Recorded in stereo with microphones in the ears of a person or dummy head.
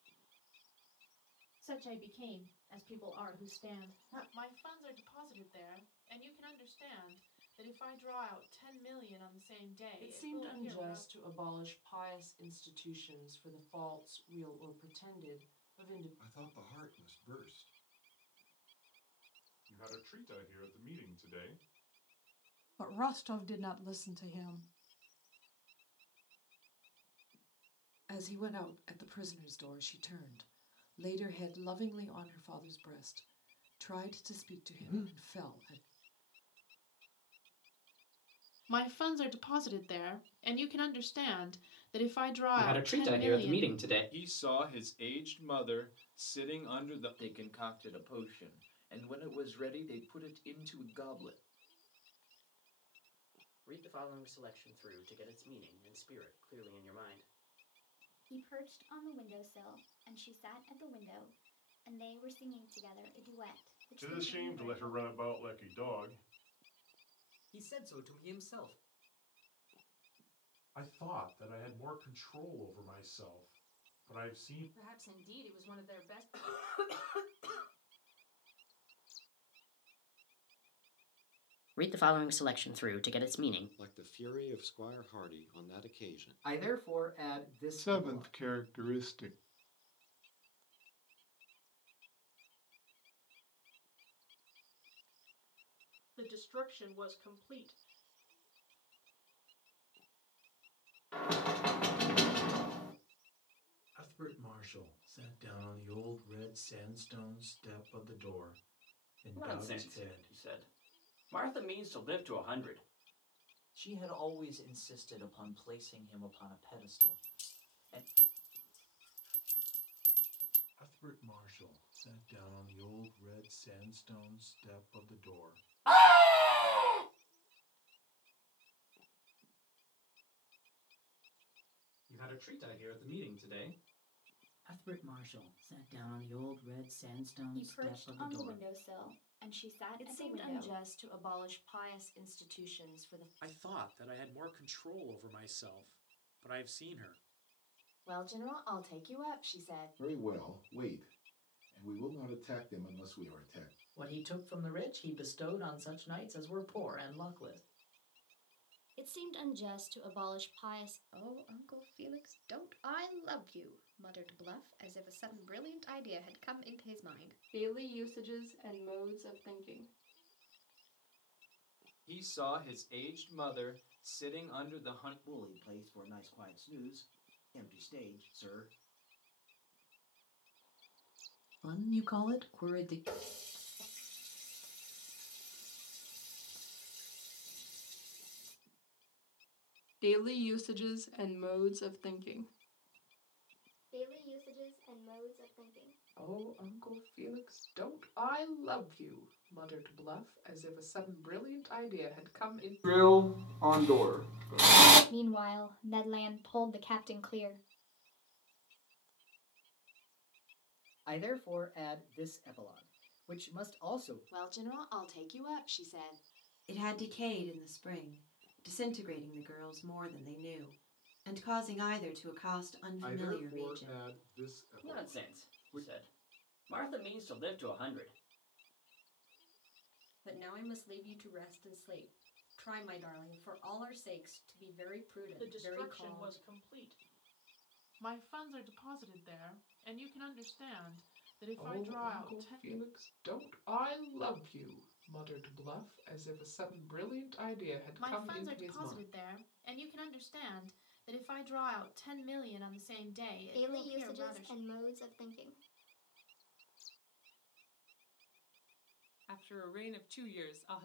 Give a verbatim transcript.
Such I became, as people are who stand. My funds are deposited there, and you can understand that if I draw out ten million on the same day... It, it seemed unjust to abolish pious institutions for the faults, real or pretended, of individuals. I thought the heart must burst. You had a treat, I hear, at the meeting today. But Rostov did not listen to him. As he went out at the prisoner's door, she turned, laid her head lovingly on her father's breast, tried to speak to him, and fell at... My funds are deposited there, and you can understand that if I draw out ten million... You had a treat, I hear, at the meeting today. He saw his aged mother sitting under the... They concocted a potion, and when it was ready, they put it into a goblet. Read the following selection through to get its meaning and spirit clearly in your mind. He perched on the windowsill, and she sat at the window, and they were singing together a duet. It is a shame to let her run about like a dog. He said so to me himself. I thought that I had more control over myself, but I've seen... Perhaps indeed it was one of their best... Read the following selection through to get its meaning. Like the fury of Squire Hardy on that occasion. I therefore add this... Seventh law. Characteristic. The destruction was complete. Cuthbert Marshall sat down on the old red sandstone step of the door and bowed his head. He said, Martha means to live to a hundred. She had always insisted upon placing him upon a pedestal. And Cuthbert Marshall sat down on the old red sandstone step of the door. Ah! You had a treat, I hear, at the meeting today. Cuthbert Marshall sat down on the old red sandstone he step of the door. He perched on the windowsill, and she sat it at the window. It seemed unjust to abolish pious institutions for the... I thought that I had more control over myself, but I have seen her. Well, General, I'll take you up, she said. Very well. Wait. And we will not attack them unless we are attacked. What he took from the rich, he bestowed on such knights as were poor and luckless. It seemed unjust to abolish pious... Oh, Uncle Felix, don't I love you, muttered Bluff, as if a sudden brilliant idea had come into his mind. Daily usages and modes of thinking. He saw his aged mother sitting under the hunt... Bully place for a nice quiet snooze. Empty stage, sir. Fun, you call it? Queried the... Daily usages and modes of thinking. Daily usages and modes of thinking. Oh, Uncle Felix, don't I love you, muttered Bluff, as if a sudden brilliant idea had come in. Drill on door. Meanwhile, Ned Land pulled the captain clear. I therefore add this epilogue, which must also... Well, General, I'll take you up, she said. It had decayed in the spring, disintegrating the girls more than they knew, and causing either to accost unfamiliar I region. Add this epilogue. Nonsense, he said. Martha means to live to a hundred. But now I must leave you to rest and sleep. Try, my darling, for all our sakes, to be very prudent, very calm. The destruction was complete. My funds are deposited there, and you can understand that if oh, I draw Uncle out ten... Felix, don't I love you, muttered Bluff, as if a sudden brilliant idea had My come into his mind. My funds are deposited there, and you can understand that if I draw out ten million on the same day... Daily usages rather... and modes of thinking. After a reign of two years, I'll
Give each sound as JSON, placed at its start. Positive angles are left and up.
{"t": 1.6, "sound": "a woman speaking", "side_deg": 20, "distance_m": 3.5}
{"t": 4.3, "sound": "a woman speaking", "side_deg": 30, "distance_m": 1.9}
{"t": 10.0, "sound": "a woman speaking", "side_deg": 15, "distance_m": 3.5}
{"t": 16.2, "sound": "a man speaking", "side_deg": 30, "distance_m": 1.9}
{"t": 19.7, "sound": "a man speaking", "side_deg": 15, "distance_m": 2.5}
{"t": 22.8, "sound": "a woman speaking", "side_deg": 25, "distance_m": 0.7}
{"t": 28.1, "sound": "a woman speaking", "side_deg": 25, "distance_m": 0.7}
{"t": 34.8, "sound": "breathing", "side_deg": 10, "distance_m": 3.5}
{"t": 38.7, "sound": "a woman speaking", "side_deg": 60, "distance_m": 0.6}
{"t": 42.6, "sound": "a man speaking", "side_deg": 0, "distance_m": 4.0}
{"t": 44.1, "sound": "a man speaking", "side_deg": 30, "distance_m": 0.9}
{"t": 47.2, "sound": "a man speaking", "side_deg": 5, "distance_m": 1.0}
{"t": 53.7, "sound": "a man speaking", "side_deg": 10, "distance_m": 2.5}
{"t": 58.3, "sound": "a woman speaking", "side_deg": 30, "distance_m": 1.3}
{"t": 64.0, "sound": "a man speaking", "side_deg": 0, "distance_m": 3.0}
{"t": 67.5, "sound": "a man speaking", "side_deg": 55, "distance_m": 1.0}
{"t": 70.8, "sound": "a man speaking", "side_deg": 25, "distance_m": 2.5}
{"t": 74.8, "sound": "a woman speaking", "side_deg": 15, "distance_m": 3.0}
{"t": 76.3, "sound": "a cough", "side_deg": 35, "distance_m": 1.5}
{"t": 81.8, "sound": "a man speaking", "side_deg": 50, "distance_m": 0.6}
{"t": 83.8, "sound": "a man speaking", "side_deg": 55, "distance_m": 0.6}
{"t": 86.4, "sound": "a man speaking", "side_deg": -5, "distance_m": 2.0}
{"t": 87.8, "sound": "a man speaking", "side_deg": -5, "distance_m": 0.7}
{"t": 96.2, "sound": "a woman speaking", "side_deg": 0, "distance_m": 2.5}
{"t": 101.1, "sound": "knocking", "side_deg": 0, "distance_m": 1.0}
{"t": 104.0, "sound": "a man speaking", "side_deg": 0, "distance_m": 3.5}
{"t": 109.3, "sound": "a man speaking", "side_deg": 10, "distance_m": 3.5}
{"t": 113.8, "sound": "a man speaking", "side_deg": 15, "distance_m": 2.0}
{"t": 117.0, "sound": "a rattle", "side_deg": 65, "distance_m": 1.0}
{"t": 120.8, "sound": "a man speaking", "side_deg": 25, "distance_m": 2.5}
{"t": 125.9, "sound": "a scream", "side_deg": -5, "distance_m": 0.8}
{"t": 132.1, "sound": "a man speaking", "side_deg": 10, "distance_m": 2.0}
{"t": 134.7, "sound": "a man speaking", "side_deg": -15, "distance_m": 1.7}
{"t": 137.6, "sound": "a woman speaking", "side_deg": 25, "distance_m": 1.5}
{"t": 140.0, "sound": "a woman speaking", "side_deg": 35, "distance_m": 1.0}
{"t": 143.4, "sound": "a man speaking", "side_deg": -50, "distance_m": 0.5}
{"t": 148.1, "sound": "a woman speaking", "side_deg": 15, "distance_m": 1.8}
{"t": 150.0, "sound": "a man speaking", "side_deg": 20, "distance_m": 1.2}
{"t": 154.0, "sound": "a man speaking", "side_deg": 10, "distance_m": 2.5}
{"t": 159.0, "sound": "a woman speaking", "side_deg": -20, "distance_m": 0.5}
{"t": 161.1, "sound": "a woman speaking", "side_deg": -40, "distance_m": 0.6}
{"t": 167.5, "sound": "a woman speaking", "side_deg": 15, "distance_m": 3.5}
{"t": 172.1, "sound": "a man speaking", "side_deg": 10, "distance_m": 1.5}
{"t": 175.2, "sound": "a man speaking", "side_deg": 35, "distance_m": 0.8}
{"t": 181.6, "sound": "a woman speaking", "side_deg": 65, "distance_m": 0.6}
{"t": 183.1, "sound": "a running tap", "side_deg": -5, "distance_m": 3.0}
{"t": 190.0, "sound": "a woman speaking", "side_deg": 70, "distance_m": 0.7}
{"t": 193.9, "sound": "a woman speaking", "side_deg": -5, "distance_m": 1.3}
{"t": 196.2, "sound": "a woman speaking", "side_deg": 10, "distance_m": 1.7}
{"t": 202.8, "sound": "a drill", "side_deg": -20, "distance_m": 1.4}
{"t": 205.1, "sound": "a woman speaking", "side_deg": 25, "distance_m": 1.0}
{"t": 211.1, "sound": "a man speaking", "side_deg": 20, "distance_m": 0.8}
{"t": 214.3, "sound": "a woman speaking", "side_deg": 70, "distance_m": 0.7}
{"t": 216.7, "sound": "a woman speaking", "side_deg": 35, "distance_m": 2.0}
{"t": 223.0, "sound": "a man speaking", "side_deg": 5, "distance_m": 3.5}
{"t": 224.8, "sound": "a man speaking", "side_deg": 25, "distance_m": 1.2}
{"t": 230.2, "sound": "a woman speaking", "side_deg": 25, "distance_m": 2.5}
{"t": 235.4, "sound": "a woman speaking", "side_deg": 20, "distance_m": 2.0}
{"t": 238.0, "sound": "a woman speaking", "side_deg": -15, "distance_m": 1.8}
{"t": 241.6, "sound": "a woman speaking", "side_deg": 25, "distance_m": 2.5}
{"t": 248.0, "sound": "a woman speaking", "side_deg": 50, "distance_m": 1.2}
{"t": 253.5, "sound": "a woman speaking", "side_deg": 70, "distance_m": 0.8}
{"t": 259.3, "sound": "a woman speaking", "side_deg": 50, "distance_m": 0.8}